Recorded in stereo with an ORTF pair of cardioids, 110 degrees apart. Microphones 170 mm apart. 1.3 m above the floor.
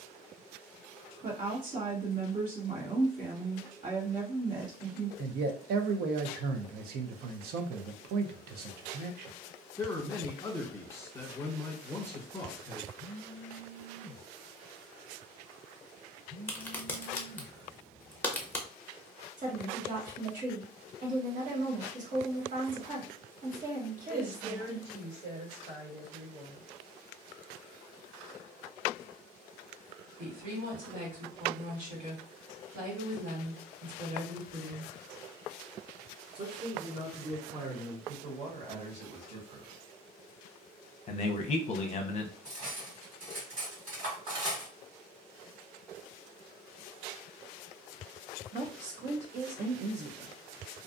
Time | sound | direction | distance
1.2 | a woman speaking | 55° right | 1.5 m
5.2 | a man speaking | 65° right | 0.6 m
9.8 | a man speaking | 15° left | 1.1 m
13.0 | a phone buzzing | 65° right | 1.9 m
16.5 | a crack | 10° left | 0.7 m
19.4 | a woman speaking | 55° right | 1.5 m
24.1 | a woman speaking | 65° right | 1.6 m
30.2 | a woman speaking | 60° right | 1.8 m
36.4 | a man speaking | 30° right | 1.0 m
38.1 | a man speaking | 45° right | 1.3 m
41.1 | a man speaking | 40° left | 0.6 m
42.5 | cutlery clinking | 55° right | 1.7 m
48.5 | a woman speaking | 45° right | 0.5 m